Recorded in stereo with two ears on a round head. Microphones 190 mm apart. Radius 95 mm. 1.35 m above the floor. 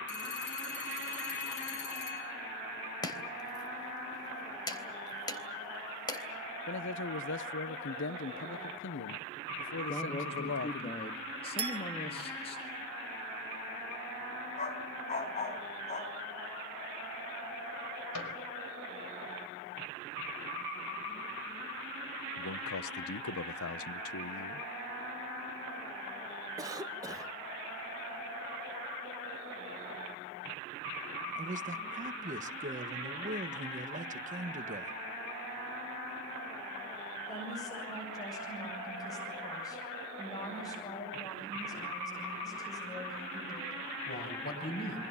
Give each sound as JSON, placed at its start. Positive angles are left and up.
{"t": 0.1, "sound": "a phone ringing", "side_deg": 55, "distance_m": 9.0}
{"t": 3.0, "sound": "chopping", "side_deg": 20, "distance_m": 3.0}
{"t": 6.7, "sound": "a man speaking", "side_deg": 60, "distance_m": 1.0}
{"t": 9.9, "sound": "a man speaking", "side_deg": 25, "distance_m": 1.7}
{"t": 11.6, "sound": "a clink", "side_deg": -25, "distance_m": 3.5}
{"t": 14.6, "sound": "a dog barking", "side_deg": 35, "distance_m": 4.5}
{"t": 18.1, "sound": "a microwave", "side_deg": 80, "distance_m": 5.0}
{"t": 22.4, "sound": "a man speaking", "side_deg": 75, "distance_m": 0.8}
{"t": 26.6, "sound": "a cough", "side_deg": -15, "distance_m": 1.9}
{"t": 31.4, "sound": "a man speaking", "side_deg": -35, "distance_m": 1.5}
{"t": 37.3, "sound": "a woman speaking", "side_deg": 20, "distance_m": 8.0}
{"t": 44.1, "sound": "a man speaking", "side_deg": 45, "distance_m": 7.0}